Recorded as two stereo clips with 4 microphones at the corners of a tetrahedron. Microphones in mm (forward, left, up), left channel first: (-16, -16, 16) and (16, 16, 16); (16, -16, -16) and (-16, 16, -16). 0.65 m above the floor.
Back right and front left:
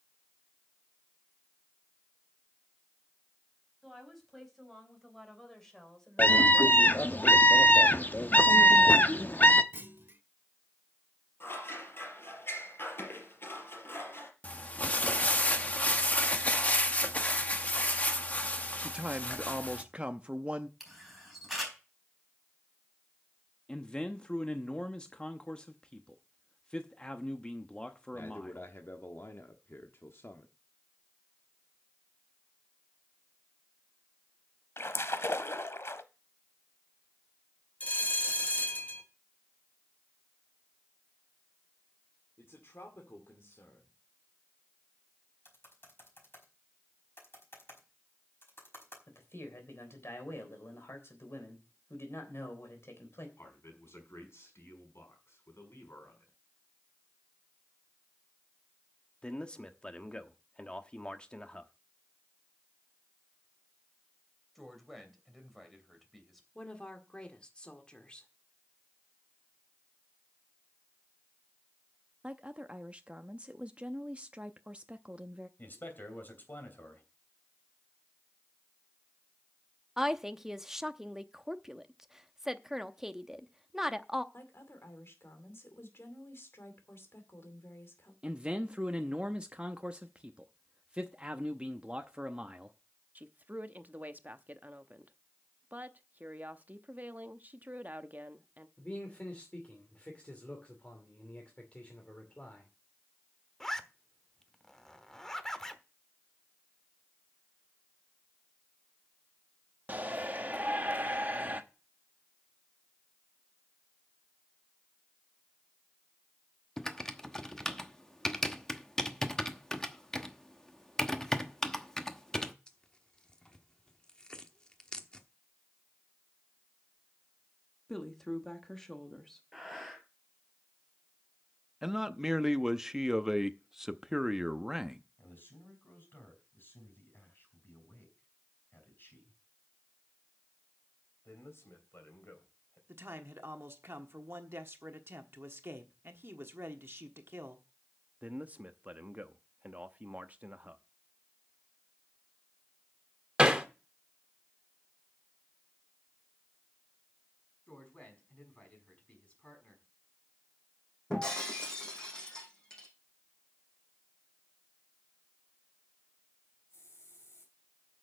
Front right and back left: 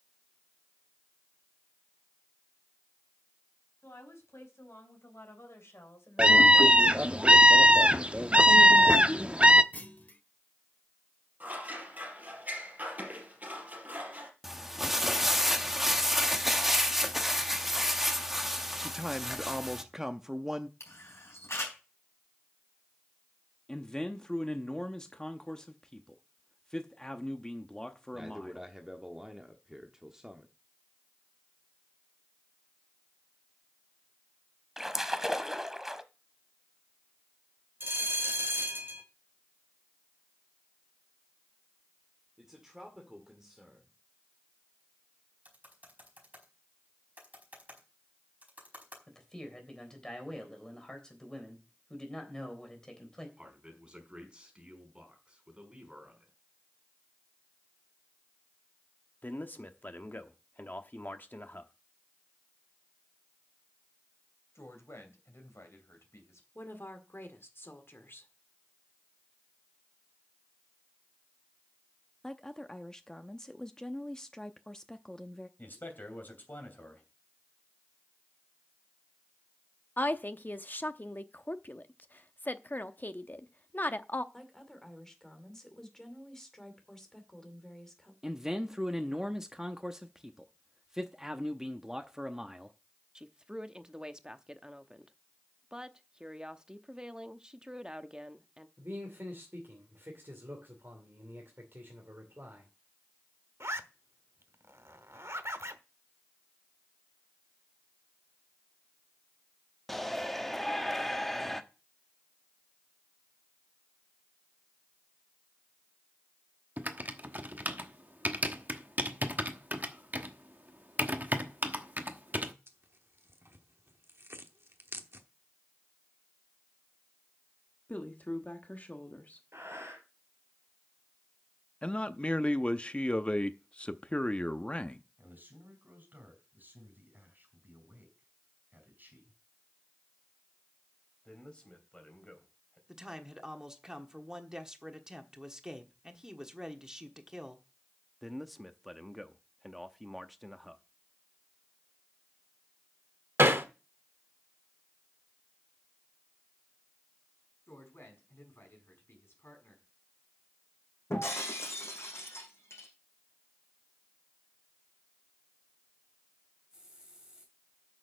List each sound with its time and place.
3.8 s a woman speaking: 45° right, 5 m; by 7.1 s 75° right, 2 m
6.2 s a scream: 170° right, 0.8 m
9.7 s a clunk: 10° left, 0.7 m
11.4 s scissors: 170° right, 4 m
14.4 s crumpling: 145° right, 1.2 m
18.8 s a man speaking: 70° left, 0.6 m
20.8 s a camera shutter: 45° right, 4.5 m
23.7 s a man speaking: 100° right, 0.8 m
28.1 s a man speaking: 150° right, 1.0 m
34.8 s a splash: 145° right, 1.0 m
37.8 s a bell: 170° left, 2.5 m
42.4 s a man speaking: 150° right, 2 m
45.5 s typing on a keyboard: 170° right, 4.5 m
49.1 s a man speaking: 120° right, 3.5 m
53.4 s a man speaking: 155° right, 5 m
59.2 s a man speaking: 75° right, 1.1 m
64.5 s a woman speaking: 50° right, 2.5 m
66.5 s a woman speaking: 70° right, 1.7 m
72.2 s a woman speaking: 15° left, 0.6 m
75.6 s a man speaking: 90° right, 3 m
80.0 s a woman speaking: 35° right, 0.7 m
84.3 s a woman speaking: 125° right, 2.5 m
88.2 s a man speaking: 70° left, 0.8 m
93.2 s a woman speaking: 70° left, 0.8 m
98.8 s a man speaking: 165° left, 2.5 m
103.6 s a zipper: 145° left, 1.0 m
109.9 s a shout: 35° left, 1.2 m
116.8 s typing on a keyboard: 150° left, 1.0 m
122.7 s tearing paper: 155° left, 1.1 m
127.9 s a woman speaking: 65° right, 1.2 m
129.5 s breathing: 135° left, 2 m
131.8 s a man speaking: 25° right, 0.5 m
135.2 s a man speaking: 175° right, 4.5 m
141.2 s a man speaking: 115° right, 3.5 m
142.9 s a man speaking: 60° left, 1.3 m
148.2 s a man speaking: 45° left, 0.7 m
153.4 s hammering: 110° left, 1.2 m
157.7 s a woman speaking: 75° right, 5 m
161.1 s breaking glass: 65° right, 5 m
166.7 s a hiss: 150° right, 5 m